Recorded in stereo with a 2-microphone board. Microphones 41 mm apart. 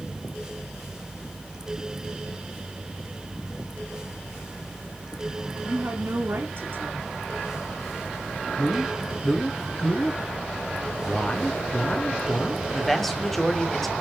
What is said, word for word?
You have no right to tell. Who? Who? Who? Why? Why? Why? The vast majority of the time.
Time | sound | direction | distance
5.6 | a woman speaking | 65° right (ahead or behind) | 2.5 m
8.5 | a man speaking | 15° left (ahead or behind) | 2.5 m
12.7 | a man speaking | 5° left (ahead or behind) | 1.7 m